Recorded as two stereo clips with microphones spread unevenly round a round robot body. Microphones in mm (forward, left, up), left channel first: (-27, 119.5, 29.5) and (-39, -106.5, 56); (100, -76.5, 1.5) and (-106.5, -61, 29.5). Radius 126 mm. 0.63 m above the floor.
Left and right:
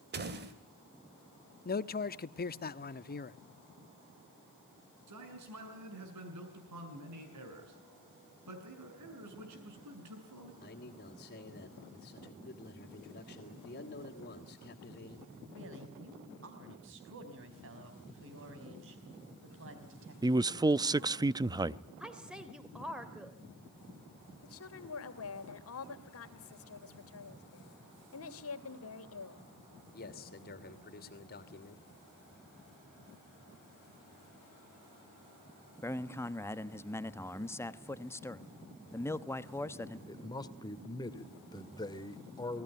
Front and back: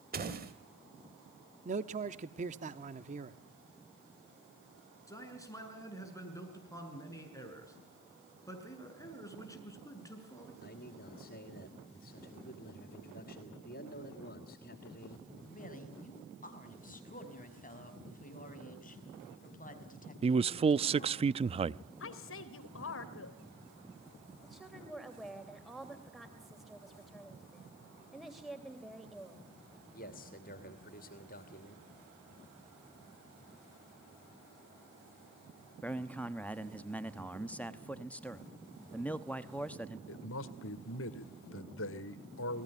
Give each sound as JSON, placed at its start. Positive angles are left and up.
{"t": 0.1, "sound": "a door slam", "azimuth_deg": -140, "distance_m": 3.0}
{"t": 1.6, "sound": "a man speaking", "azimuth_deg": 115, "distance_m": 1.1}
{"t": 5.1, "sound": "a man speaking", "azimuth_deg": -80, "distance_m": 7.0}
{"t": 10.6, "sound": "a man speaking", "azimuth_deg": 40, "distance_m": 2.5}
{"t": 15.4, "sound": "a woman speaking", "azimuth_deg": -55, "distance_m": 5.5}
{"t": 20.2, "sound": "a man speaking", "azimuth_deg": -155, "distance_m": 0.5}
{"t": 22.0, "sound": "a woman speaking", "azimuth_deg": -5, "distance_m": 3.0}
{"t": 24.4, "sound": "a woman speaking", "azimuth_deg": 85, "distance_m": 2.5}
{"t": 29.9, "sound": "a man speaking", "azimuth_deg": 45, "distance_m": 2.5}
{"t": 35.8, "sound": "a man speaking", "azimuth_deg": 45, "distance_m": 1.1}
{"t": 40.1, "sound": "a man speaking", "azimuth_deg": 15, "distance_m": 1.8}